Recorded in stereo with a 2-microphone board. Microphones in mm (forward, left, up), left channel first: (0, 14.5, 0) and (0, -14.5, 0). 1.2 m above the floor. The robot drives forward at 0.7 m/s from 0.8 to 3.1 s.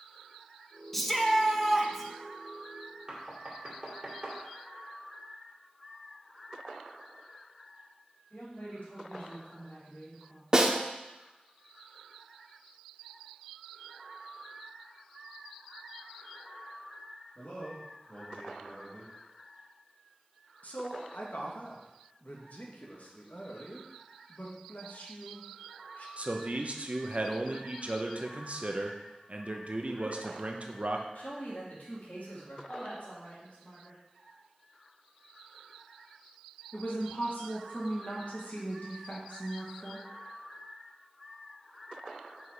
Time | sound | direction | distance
0.9 | a shout | 5° left (ahead or behind) | 0.7 m
3.1 | knocking | 35° right (ahead or behind) | 2.5 m
8.3 | a woman speaking | 70° left (ahead or behind) | 4 m
10.5 | a snare drum | 25° right (ahead or behind) | 0.9 m
17.4 | a man speaking | 70° left (ahead or behind) | 2.5 m
20.6 | a man speaking | 70° left (ahead or behind) | 1.4 m
26.2 | a man speaking | 50° right (ahead or behind) | 0.9 m
31.1 | a man speaking | 80° left | 2.5 m
32.7 | a woman speaking | 65° left (ahead or behind) | 3.5 m
36.7 | a woman speaking | 70° left (ahead or behind) | 1.3 m